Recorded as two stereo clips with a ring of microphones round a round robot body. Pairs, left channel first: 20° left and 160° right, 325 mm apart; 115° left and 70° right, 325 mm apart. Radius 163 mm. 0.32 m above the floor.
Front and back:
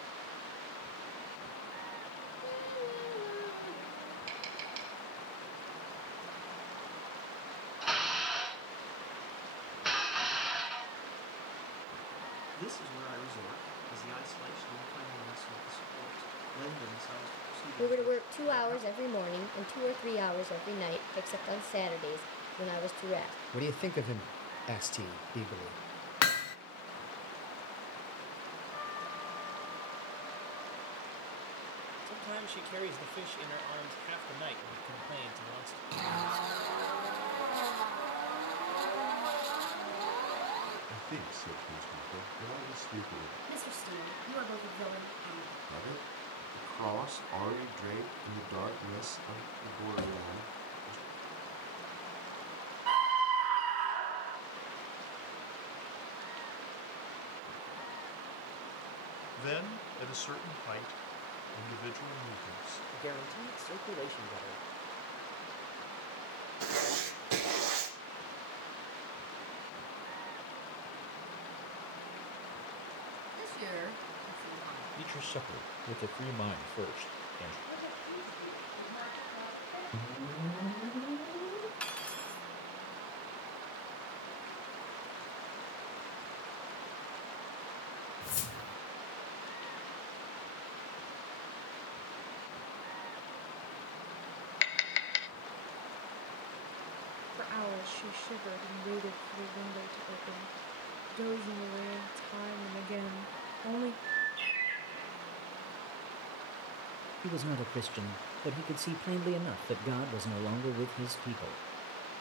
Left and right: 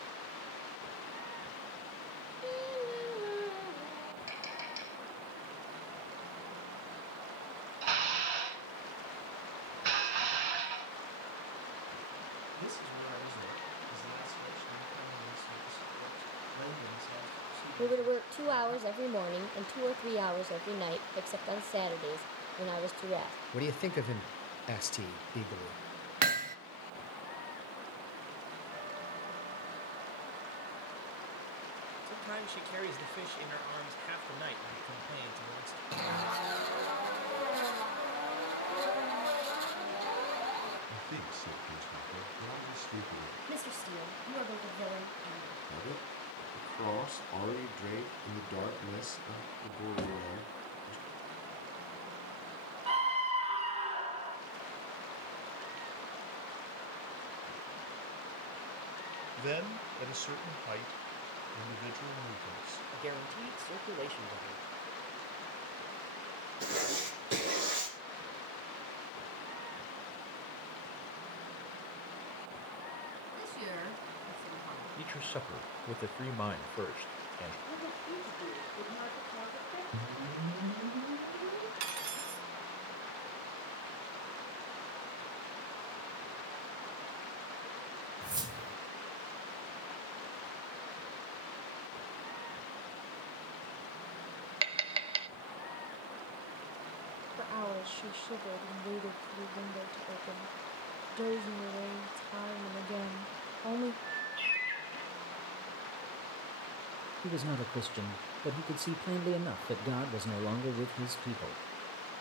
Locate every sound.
2.4 s singing: 20° left, 1.7 m
4.3 s tapping: 150° right, 3.5 m
7.8 s dishes clattering: 70° right, 2.5 m
12.6 s a man speaking: 65° right, 4 m
17.8 s a woman speaking: 15° right, 1.0 m
23.5 s a man speaking: 70° left, 1.0 m
26.2 s hammering: 10° right, 1.0 m
28.7 s a trumpet: 15° right, 6.5 m
32.1 s a man speaking: 105° right, 1.6 m
35.9 s a zipper: 120° right, 8 m
40.9 s a man speaking: 95° right, 3 m
43.5 s a woman speaking: 130° right, 2.0 m
45.7 s a man speaking: 175° left, 2.5 m
50.0 s a thud: 25° left, 5 m
52.9 s a scream: 140° right, 4.5 m
59.4 s a man speaking: 10° right, 1.7 m
62.9 s a woman speaking: 40° right, 1.4 m
66.6 s writing: 125° right, 7.5 m
73.4 s a woman speaking: 110° right, 3 m
75.0 s a man speaking: 35° left, 1.0 m
77.7 s a woman speaking: 35° left, 6 m
79.9 s a whoosh: 55° right, 1.1 m
81.8 s cutlery clinking: 65° right, 1.9 m
88.2 s a whoosh: 5° left, 1.6 m
94.6 s tapping: 5° right, 0.6 m
97.4 s a woman speaking: 130° right, 1.2 m
104.0 s a bird: 120° right, 3.5 m
107.2 s a man speaking: 120° right, 0.9 m